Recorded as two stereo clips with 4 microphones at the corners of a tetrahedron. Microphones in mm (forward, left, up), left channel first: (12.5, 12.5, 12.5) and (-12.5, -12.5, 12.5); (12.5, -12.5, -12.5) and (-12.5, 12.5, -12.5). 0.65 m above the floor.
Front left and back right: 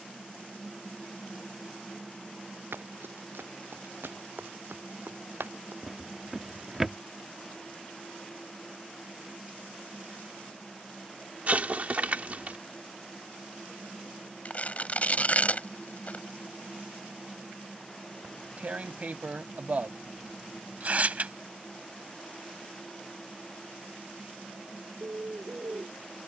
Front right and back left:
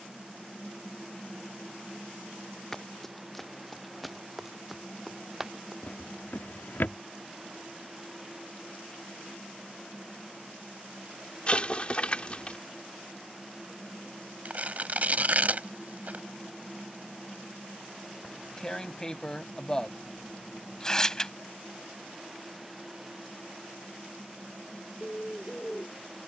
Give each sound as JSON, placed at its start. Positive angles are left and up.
{"t": 2.7, "sound": "running footsteps", "azimuth_deg": -125}
{"t": 5.8, "sound": "a drawer", "azimuth_deg": -55}
{"t": 11.5, "sound": "an explosion", "azimuth_deg": -100}
{"t": 14.4, "sound": "tearing paper", "azimuth_deg": 90}
{"t": 18.2, "sound": "tearing paper", "azimuth_deg": -110}
{"t": 25.0, "sound": "a bird", "azimuth_deg": -115}